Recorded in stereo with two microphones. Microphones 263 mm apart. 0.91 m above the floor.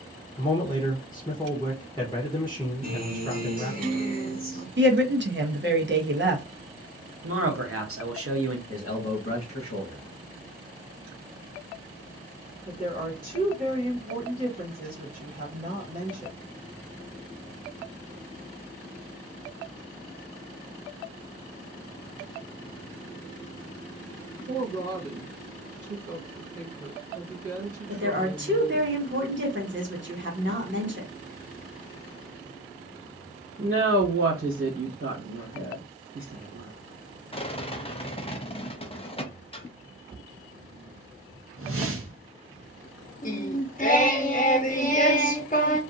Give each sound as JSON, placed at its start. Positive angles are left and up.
{"t": 0.4, "sound": "a man speaking", "side_deg": 15, "distance_m": 0.8}
{"t": 2.8, "sound": "a guitar", "side_deg": -35, "distance_m": 1.3}
{"t": 4.8, "sound": "a woman speaking", "side_deg": -45, "distance_m": 0.7}
{"t": 7.2, "sound": "a man speaking", "side_deg": -60, "distance_m": 0.7}
{"t": 8.7, "sound": "a man speaking", "side_deg": 60, "distance_m": 1.3}
{"t": 12.7, "sound": "a woman speaking", "side_deg": -30, "distance_m": 1.2}
{"t": 24.5, "sound": "a woman speaking", "side_deg": -65, "distance_m": 1.5}
{"t": 27.9, "sound": "a woman speaking", "side_deg": -45, "distance_m": 1.1}
{"t": 33.6, "sound": "a woman speaking", "side_deg": -50, "distance_m": 1.1}
{"t": 37.3, "sound": "a rattle", "side_deg": 20, "distance_m": 0.5}
{"t": 41.6, "sound": "a whoosh", "side_deg": -55, "distance_m": 0.7}
{"t": 43.2, "sound": "singing", "side_deg": 30, "distance_m": 0.6}